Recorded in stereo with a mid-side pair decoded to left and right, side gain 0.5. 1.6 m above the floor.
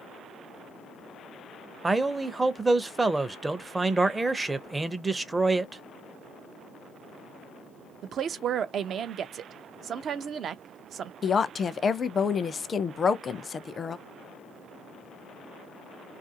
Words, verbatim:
I only hope those fellows don't find our airship and destroy it. The place where a man gets it. Sometimes in the neck, some... He ought to have every bone in his skin broken, said the Earl.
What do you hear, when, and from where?
1.8 s a man speaking: 20° right, 0.6 m
8.0 s a woman speaking: 55° right, 0.5 m
11.2 s a woman speaking: 35° left, 0.5 m